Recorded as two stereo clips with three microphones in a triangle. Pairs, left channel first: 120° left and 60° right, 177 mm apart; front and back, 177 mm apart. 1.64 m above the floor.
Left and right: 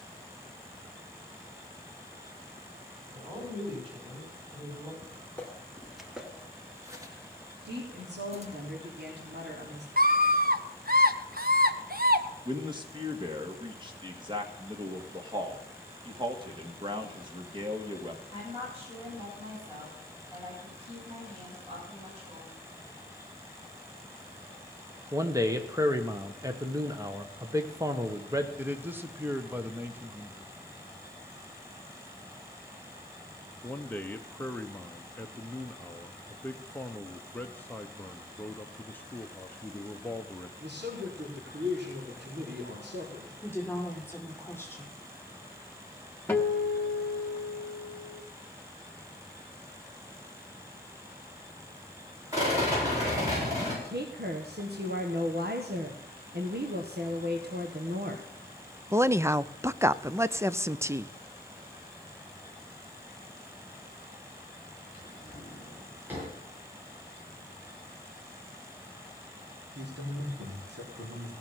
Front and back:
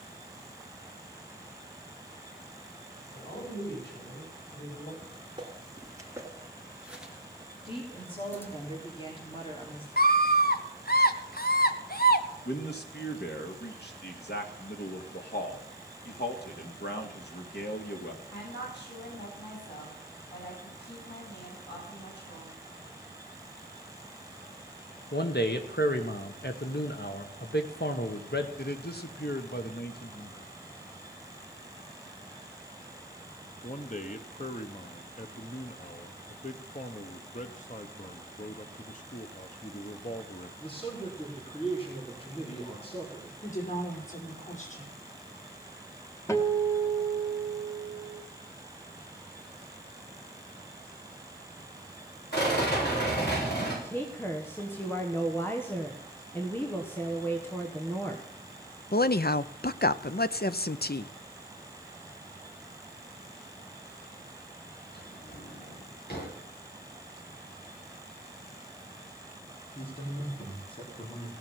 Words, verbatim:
all knew each other, they looked. Deep and sullen thunder began to mutter amidst. When the spear bearer reached the exact middle of the hall, he halted and ground his regalia weapon. I'm not sure enough myself that I can keep my hands off him much longer. One day at Prairie Mound, at the noon hour, a big farmer with red... It had disappeared by the nineteen hundreds. One day at Prairie Mound, at the noon hour, a big farmer with red sideburns rode up to the schoolhouse with a revolver in it. The subject was the creation of a committee on suffrage. He did not answer my question. Take her, since you are no wiser, and we will sail away toward the north. Well, anyhow, buck up and let's have some tea. He's done nothing except for one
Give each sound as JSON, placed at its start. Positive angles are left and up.
{"t": 3.1, "sound": "a woman speaking", "azimuth_deg": 5, "distance_m": 9.5}
{"t": 5.0, "sound": "footsteps", "azimuth_deg": 175, "distance_m": 1.8}
{"t": 7.7, "sound": "a woman speaking", "azimuth_deg": -60, "distance_m": 3.5}
{"t": 10.0, "sound": "a scream", "azimuth_deg": -30, "distance_m": 1.3}
{"t": 12.4, "sound": "a man speaking", "azimuth_deg": 5, "distance_m": 2.5}
{"t": 18.3, "sound": "a woman speaking", "azimuth_deg": 15, "distance_m": 9.5}
{"t": 25.1, "sound": "a man speaking", "azimuth_deg": 10, "distance_m": 1.4}
{"t": 28.6, "sound": "a man speaking", "azimuth_deg": 20, "distance_m": 1.3}
{"t": 33.6, "sound": "a man speaking", "azimuth_deg": 40, "distance_m": 0.9}
{"t": 40.6, "sound": "a man speaking", "azimuth_deg": -55, "distance_m": 4.0}
{"t": 43.4, "sound": "a woman speaking", "azimuth_deg": 40, "distance_m": 6.0}
{"t": 46.3, "sound": "a guitar", "azimuth_deg": 55, "distance_m": 1.3}
{"t": 52.3, "sound": "a rattle", "azimuth_deg": 10, "distance_m": 8.0}
{"t": 53.8, "sound": "a woman speaking", "azimuth_deg": -75, "distance_m": 1.5}
{"t": 58.9, "sound": "a woman speaking", "azimuth_deg": 15, "distance_m": 0.5}
{"t": 64.9, "sound": "a drawer", "azimuth_deg": 20, "distance_m": 8.5}
{"t": 69.8, "sound": "a man speaking", "azimuth_deg": -60, "distance_m": 4.5}